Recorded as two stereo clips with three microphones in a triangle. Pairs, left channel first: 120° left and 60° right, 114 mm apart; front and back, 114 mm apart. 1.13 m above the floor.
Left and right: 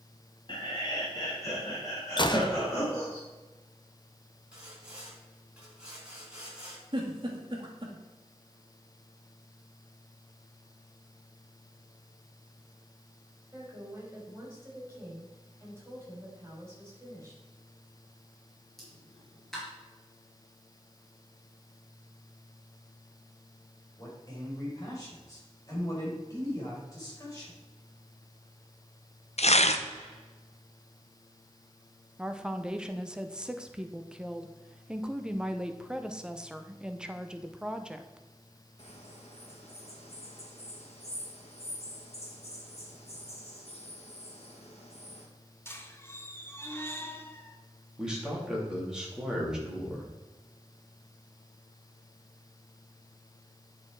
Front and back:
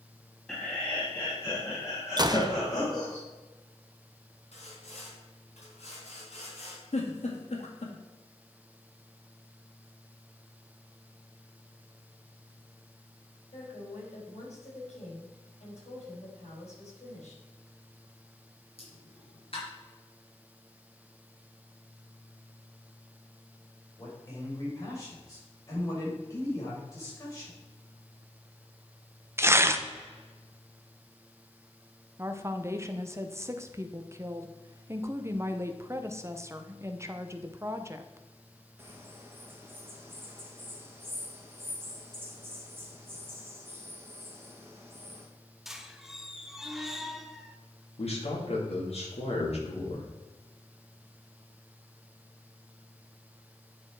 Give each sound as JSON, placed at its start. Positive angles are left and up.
{"t": 0.5, "sound": "laughter", "azimuth_deg": 85, "distance_m": 1.1}
{"t": 2.2, "sound": "a gunshot", "azimuth_deg": 145, "distance_m": 0.6}
{"t": 4.5, "sound": "sawing", "azimuth_deg": 20, "distance_m": 4.0}
{"t": 6.9, "sound": "a giggle", "azimuth_deg": -15, "distance_m": 1.9}
{"t": 13.5, "sound": "a woman speaking", "azimuth_deg": 10, "distance_m": 4.0}
{"t": 18.8, "sound": "a pop", "azimuth_deg": 30, "distance_m": 3.5}
{"t": 24.0, "sound": "a man speaking", "azimuth_deg": 60, "distance_m": 4.0}
{"t": 29.4, "sound": "tearing paper", "azimuth_deg": 110, "distance_m": 0.5}
{"t": 32.2, "sound": "a woman speaking", "azimuth_deg": -135, "distance_m": 0.6}
{"t": 38.8, "sound": "a bird", "azimuth_deg": 110, "distance_m": 1.5}
{"t": 45.6, "sound": "a squeak", "azimuth_deg": 95, "distance_m": 0.7}
{"t": 48.0, "sound": "a man speaking", "azimuth_deg": 25, "distance_m": 2.5}